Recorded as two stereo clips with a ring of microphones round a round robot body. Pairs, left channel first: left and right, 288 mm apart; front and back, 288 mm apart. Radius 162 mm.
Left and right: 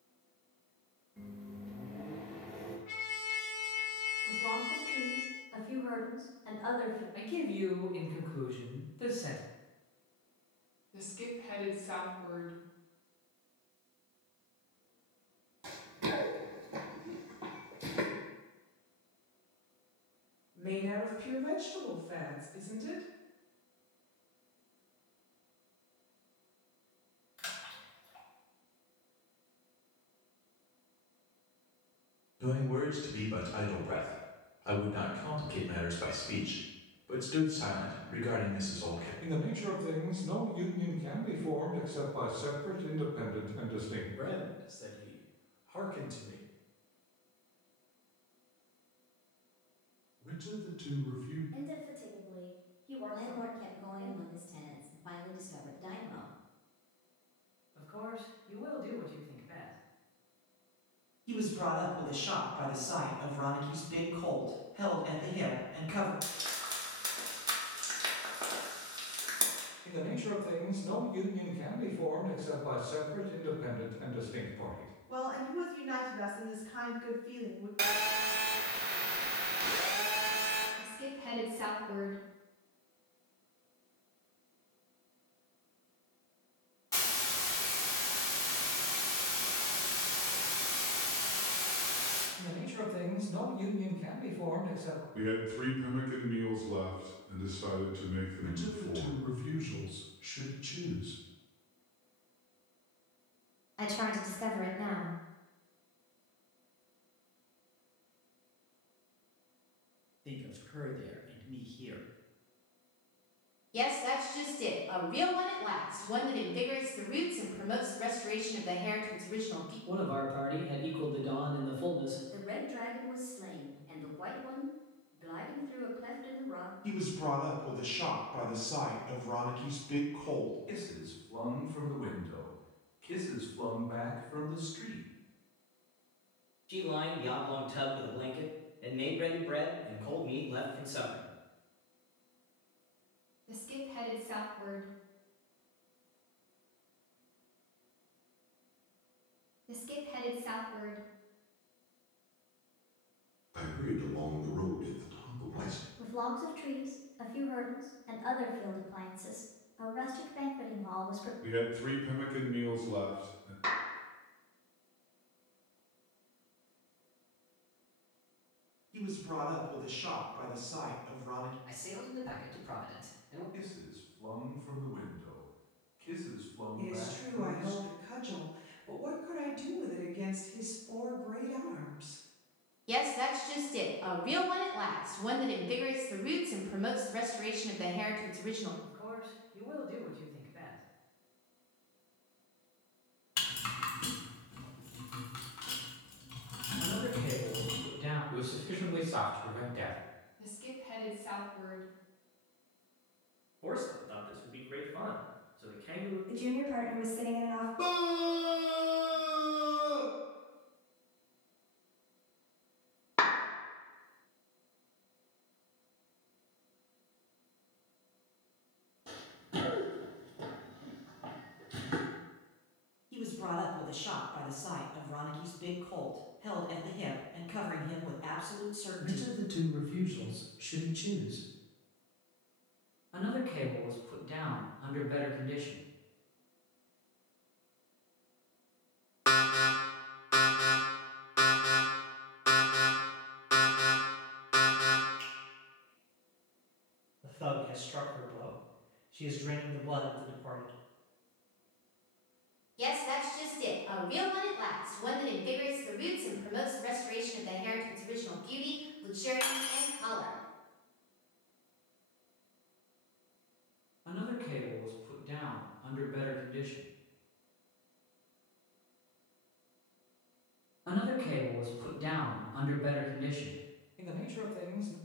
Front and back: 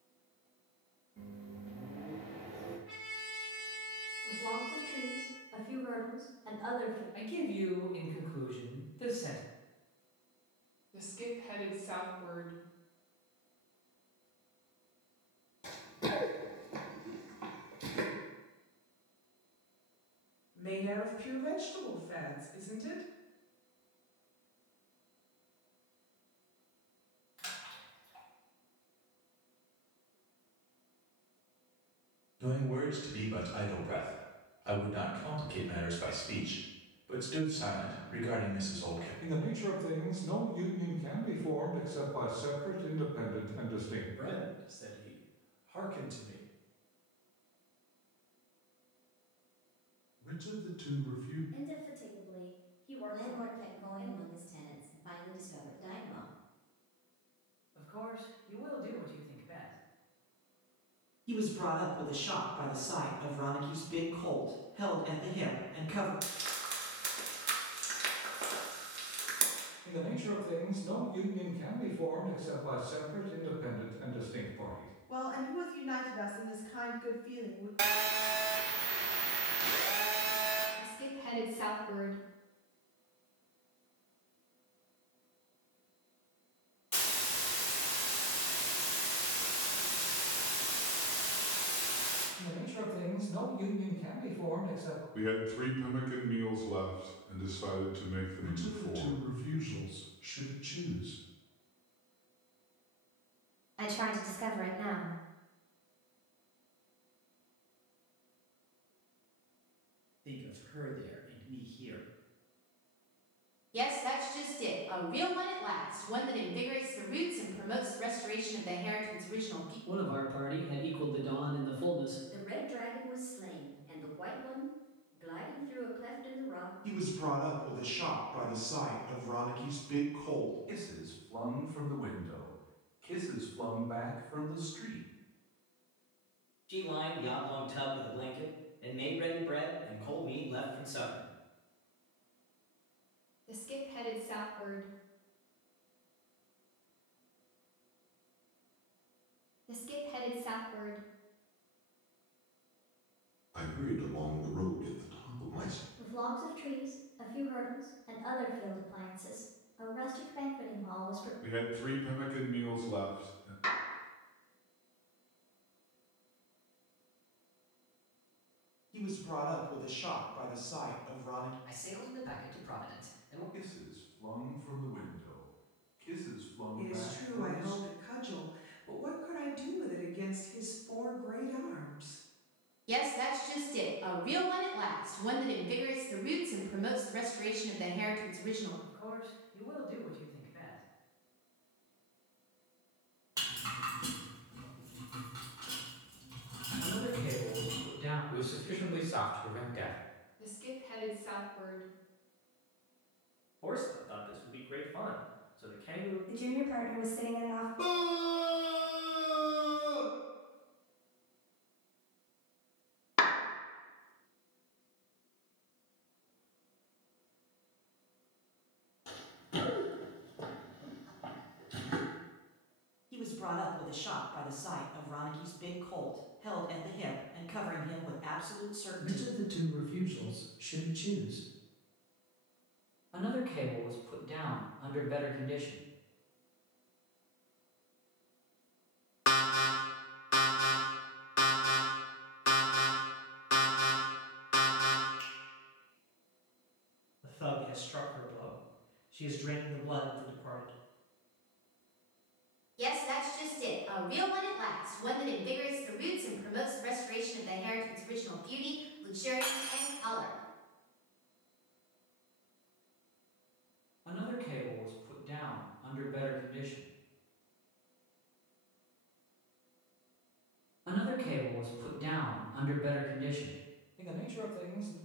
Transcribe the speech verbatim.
With lots of trees, a few hurdles, and other... I give you, in conclusion, the center. The skip headed southward. Made out of pure vegetable fats, isn't it? Knowing words to be but idle breath, I would not complicate matters by speech, but stood silent regarding Missus Oldcake. In the nature of things, no union can be formed except by separate, independent, and distinct. Friend, said he, hearken to me. Which of the two refute? Indefatigably, he worked. Landlord kept going among his tenants and finally discovered dynamo. Of course, you will do what you think best. He was brought up with a shock by the sight of Roniki's big colt, held at the hip and covered. In the nature of things, no union can be formed except by separate, independent, and distinct parties. Well, and who has united us in this kind, good feeling? With... Escape headed southward. In the nature of things, no union can be formed except... We had three pemmican meals left and decided to make them into four. Which of the two refusals should choose? I try to discover it now. Think of her there and me here. Yes, that's just it. A real one at last. One that invigorates the roots and promotes the restoration of the hair to its original peak. One of our party had equaled the dawn in the fullness. The red dragon was slain, and the white one, gliding through a cleft in the rock. He was brought up with a shock by the sight of Roniki's big colt. Kisses flung from the window. Kisses flung back from the street. She lined the oblong tub with a blanket and made ready bread and cold meat left from supper. The skip headed southward. The skip headed southward. I hurried along the road at the top of my step. With logs of trees, a few hurdles, and other field appliances, a rustic banqueting hall was prepared. We had three pemmican meals left. He was brought up with a shock by the sight of Roniki. I sailed in the bucket to Providence, and kisses flung from the window. Kisses flung back. It is true, I held a cudgel, but what could I do with it against his four great arms? Yes, that's just it. A real one at last. One that invigorates the roots and promotes the restoration of the hair to its original. Of course, you will do what you think best. Another cable was put down. It was sufficiently soft to prevent death. The skip headed southward. Horsefly thought this would be great fun, so the kangaroo... The junior partner was sitting in an off... He was brought up with a shock by the sight of Roniki's big colt, held at the hip and covering him with absolute certainty. Which of the two refusals should he choose? Another cable was put down under better condition. The thug has struck her blow. She is drinking the blood of the departed. Yes, that's just it. A real one at last. One that invigorates the roots and promotes the restoration of the hair to its original beauty, luxuriance, and color. Another cable was put down under better condition. Another cable was put down under better condition. In the nature of things...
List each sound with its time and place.
1.2 s a microwave: 175° left, 0.7 m
2.9 s a trumpet: 90° left, 0.6 m
4.2 s a woman speaking: 110° left, 1.4 m
7.1 s a man speaking: 45° left, 0.8 m
10.9 s a woman speaking: 75° left, 1.6 m
15.6 s running footsteps: 60° right, 0.8 m; by 18.1 s straight behind, 1.0 m
20.6 s a woman speaking: 15° right, 1.3 m
27.4 s a splash: 90° left, 1.6 m
32.4 s a man speaking: 165° left, 1.2 m
39.2 s a man speaking: 125° right, 0.8 m
44.2 s a man speaking: 160° left, 1.2 m
50.2 s a man speaking: straight ahead, 1.3 m
51.5 s a woman speaking: 20° right, 1.0 m
53.1 s a woman speaking: 30° left, 1.0 m
57.8 s a man speaking: 70° left, 1.5 m
61.3 s a man speaking: 150° left, 1.5 m
66.2 s frying: 160° right, 0.8 m
69.8 s a man speaking: 140° left, 1.2 m
75.1 s a woman speaking: 55° right, 1.0 m
77.8 s a phone buzzing: 135° right, 0.6 m
80.8 s a woman speaking: 10° right, 1.6 m
86.9 s a hiss: 30° left, 1.4 m
92.4 s a man speaking: 105° left, 1.8 m
95.1 s a man speaking: 85° right, 0.8 m
98.4 s a man speaking: 80° left, 1.9 m
103.8 s a woman speaking: 145° left, 0.8 m
110.2 s a man speaking: 175° left, 0.8 m
113.7 s a woman speaking: 105° left, 1.1 m
119.9 s a man speaking: 130° right, 0.9 m
122.3 s a woman speaking: 125° right, 1.3 m
126.8 s a man speaking: 135° left, 0.9 m
130.7 s a man speaking: 115° left, 1.5 m
136.7 s a man speaking: 40° left, 1.4 m
143.5 s a woman speaking: 55° right, 0.9 m
149.7 s a woman speaking: 120° right, 0.8 m
153.5 s a man speaking: 80° left, 1.7 m
156.0 s a woman speaking: 60° left, 0.9 m
161.4 s a man speaking: 80° right, 1.2 m
163.6 s a clap: 10° right, 1.5 m
168.9 s a man speaking: 70° right, 0.9 m
171.7 s a man speaking: 15° right, 1.5 m
173.5 s a man speaking: 40° left, 1.5 m
176.8 s a woman speaking: 20° right, 1.8 m
182.9 s a woman speaking: 175° right, 0.8 m
188.8 s a man speaking: 5° right, 1.4 m
193.4 s a rattle: 105° left, 0.7 m
196.8 s a man speaking: 140° left, 1.9 m
198.3 s a man speaking: 35° right, 0.9 m
200.4 s a woman speaking: 30° left, 1.7 m
203.6 s a man speaking: 65° right, 1.1 m
206.3 s a woman speaking: 60° right, 1.2 m
207.8 s a scream: 40° left, 0.8 m
213.2 s a clap: 10° left, 0.7 m
219.1 s running footsteps: 20° right, 0.8 m; by 222.1 s 125° right, 1.2 m
223.1 s a man speaking: 85° left, 0.7 m
229.0 s a man speaking: 110° left, 1.3 m
233.1 s a man speaking: 90° left, 1.2 m
239.3 s an alarm: 10° left, 1.3 m
245.2 s a finger snap: 70° right, 0.9 m
247.2 s a man speaking: 20° right, 1.6 m
252.8 s a woman speaking: 140° left, 1.9 m
259.4 s cutlery clinking: 85° left, 0.7 m
264.1 s a man speaking: 45° left, 1.1 m
270.9 s a man speaking: 140° left, 1.3 m
274.0 s a man speaking: 65° left, 0.8 m